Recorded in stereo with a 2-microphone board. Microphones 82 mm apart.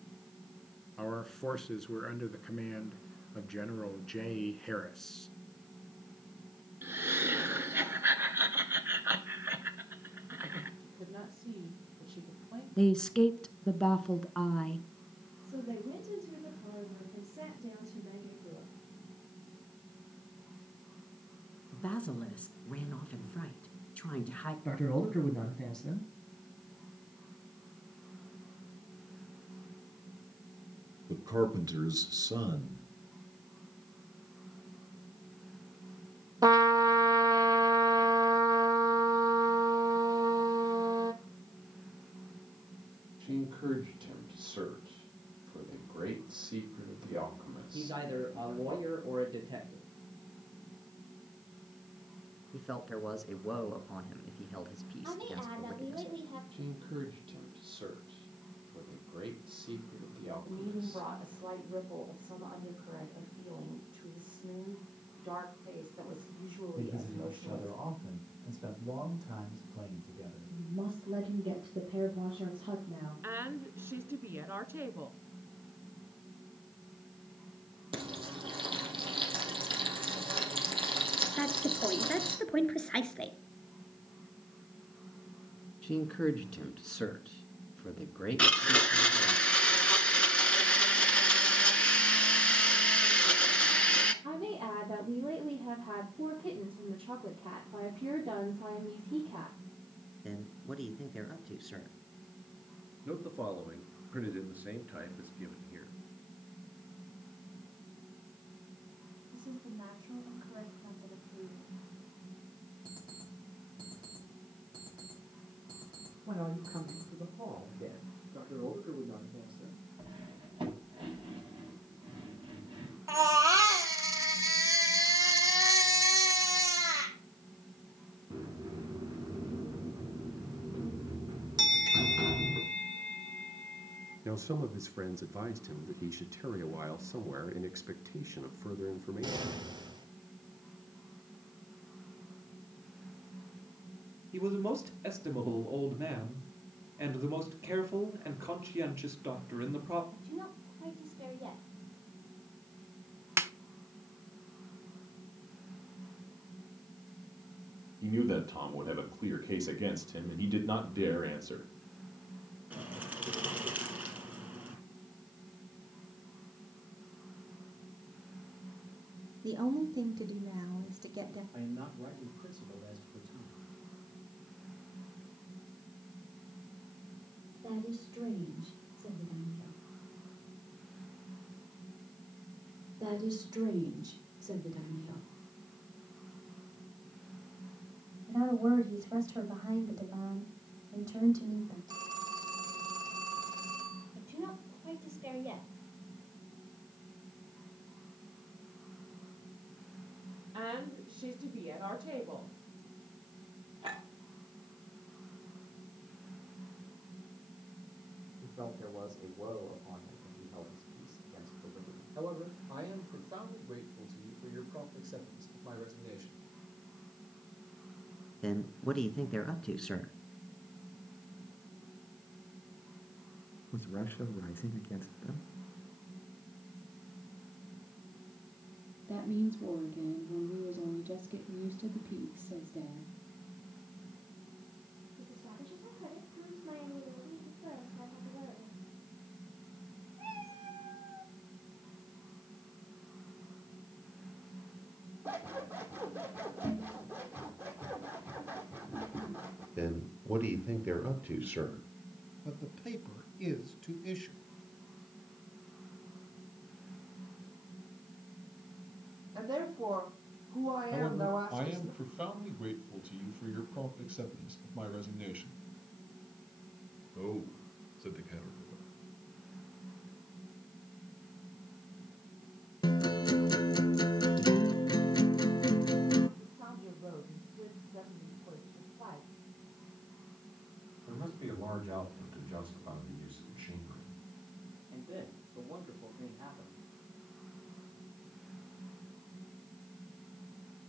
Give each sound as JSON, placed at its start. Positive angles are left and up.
{"t": 1.0, "sound": "a man speaking", "side_deg": 5, "distance_m": 1.1}
{"t": 6.8, "sound": "laughter", "side_deg": -25, "distance_m": 1.3}
{"t": 10.8, "sound": "a woman speaking", "side_deg": -65, "distance_m": 4.0}
{"t": 12.8, "sound": "a woman speaking", "side_deg": 10, "distance_m": 1.2}
{"t": 15.4, "sound": "a woman speaking", "side_deg": -40, "distance_m": 7.5}
{"t": 21.7, "sound": "a woman speaking", "side_deg": 15, "distance_m": 1.5}
{"t": 24.6, "sound": "a man speaking", "side_deg": 0, "distance_m": 2.5}
{"t": 31.1, "sound": "a man speaking", "side_deg": -45, "distance_m": 2.0}
{"t": 36.4, "sound": "a trumpet", "side_deg": -40, "distance_m": 0.9}
{"t": 43.2, "sound": "a man speaking", "side_deg": -60, "distance_m": 6.5}
{"t": 47.7, "sound": "a man speaking", "side_deg": -55, "distance_m": 3.0}
{"t": 52.5, "sound": "a man speaking", "side_deg": 0, "distance_m": 1.5}
{"t": 55.0, "sound": "a woman speaking", "side_deg": -65, "distance_m": 4.0}
{"t": 56.5, "sound": "a man speaking", "side_deg": -65, "distance_m": 3.5}
{"t": 60.4, "sound": "a woman speaking", "side_deg": -65, "distance_m": 8.0}
{"t": 66.8, "sound": "a man speaking", "side_deg": -50, "distance_m": 7.5}
{"t": 70.5, "sound": "a woman speaking", "side_deg": -65, "distance_m": 5.5}
{"t": 73.2, "sound": "a woman speaking", "side_deg": -25, "distance_m": 1.2}
{"t": 77.9, "sound": "frying", "side_deg": -70, "distance_m": 3.0}
{"t": 81.4, "sound": "a woman speaking", "side_deg": 10, "distance_m": 1.4}
{"t": 85.8, "sound": "a man speaking", "side_deg": 10, "distance_m": 1.3}
{"t": 88.4, "sound": "a blender", "side_deg": 15, "distance_m": 1.2}
{"t": 94.2, "sound": "a woman speaking", "side_deg": -75, "distance_m": 6.0}
{"t": 100.2, "sound": "a man speaking", "side_deg": 0, "distance_m": 1.9}
{"t": 103.0, "sound": "a man speaking", "side_deg": -20, "distance_m": 2.0}
{"t": 109.3, "sound": "a woman speaking", "side_deg": -55, "distance_m": 7.0}
{"t": 112.8, "sound": "an alarm clock", "side_deg": -60, "distance_m": 8.0}
{"t": 116.3, "sound": "a man speaking", "side_deg": -70, "distance_m": 5.0}
{"t": 118.3, "sound": "a man speaking", "side_deg": -75, "distance_m": 5.5}
{"t": 120.0, "sound": "cutlery clinking", "side_deg": -70, "distance_m": 9.0}
{"t": 123.1, "sound": "a baby crying", "side_deg": -35, "distance_m": 3.0}
{"t": 128.3, "sound": "a sliding door", "side_deg": -40, "distance_m": 6.5}
{"t": 131.6, "sound": "a bell", "side_deg": -50, "distance_m": 3.5}
{"t": 134.2, "sound": "a man speaking", "side_deg": -35, "distance_m": 1.7}
{"t": 139.2, "sound": "an explosion", "side_deg": -55, "distance_m": 1.2}
{"t": 144.3, "sound": "a man speaking", "side_deg": -30, "distance_m": 3.0}
{"t": 150.1, "sound": "a woman speaking", "side_deg": -70, "distance_m": 5.5}
{"t": 153.4, "sound": "a snare drum", "side_deg": -30, "distance_m": 0.5}
{"t": 158.0, "sound": "a man speaking", "side_deg": -45, "distance_m": 3.0}
{"t": 162.7, "sound": "a bird", "side_deg": -15, "distance_m": 3.5}
{"t": 169.4, "sound": "a woman speaking", "side_deg": -50, "distance_m": 1.8}
{"t": 171.5, "sound": "a man speaking", "side_deg": -55, "distance_m": 5.5}
{"t": 177.6, "sound": "a woman speaking", "side_deg": -50, "distance_m": 8.5}
{"t": 183.0, "sound": "a woman speaking", "side_deg": -45, "distance_m": 6.0}
{"t": 188.3, "sound": "a woman speaking", "side_deg": -40, "distance_m": 5.5}
{"t": 191.9, "sound": "a phone ringing", "side_deg": -45, "distance_m": 3.0}
{"t": 194.2, "sound": "a woman speaking", "side_deg": -30, "distance_m": 3.5}
{"t": 200.5, "sound": "a woman speaking", "side_deg": -60, "distance_m": 7.0}
{"t": 203.8, "sound": "a clink", "side_deg": -70, "distance_m": 9.0}
{"t": 208.4, "sound": "a man speaking", "side_deg": -45, "distance_m": 5.0}
{"t": 212.2, "sound": "a man speaking", "side_deg": -45, "distance_m": 6.0}
{"t": 218.4, "sound": "a man speaking", "side_deg": 5, "distance_m": 1.1}
{"t": 223.7, "sound": "a man speaking", "side_deg": 25, "distance_m": 1.2}
{"t": 229.1, "sound": "a woman speaking", "side_deg": -20, "distance_m": 4.5}
{"t": 235.2, "sound": "a woman speaking", "side_deg": -55, "distance_m": 5.5}
{"t": 240.2, "sound": "a cat meowing", "side_deg": -80, "distance_m": 8.5}
{"t": 245.2, "sound": "scissors", "side_deg": -20, "distance_m": 2.5}
{"t": 249.8, "sound": "a man speaking", "side_deg": -20, "distance_m": 2.5}
{"t": 252.4, "sound": "a man speaking", "side_deg": 0, "distance_m": 2.0}
{"t": 259.4, "sound": "a woman speaking", "side_deg": -50, "distance_m": 4.5}
{"t": 260.9, "sound": "a man speaking", "side_deg": -15, "distance_m": 2.5}
{"t": 267.1, "sound": "a man speaking", "side_deg": -5, "distance_m": 2.5}
{"t": 272.8, "sound": "a guitar", "side_deg": 55, "distance_m": 0.6}
{"t": 276.4, "sound": "a woman speaking", "side_deg": -80, "distance_m": 5.5}
{"t": 281.1, "sound": "a man speaking", "side_deg": -70, "distance_m": 9.0}
{"t": 284.9, "sound": "a man speaking", "side_deg": -60, "distance_m": 7.0}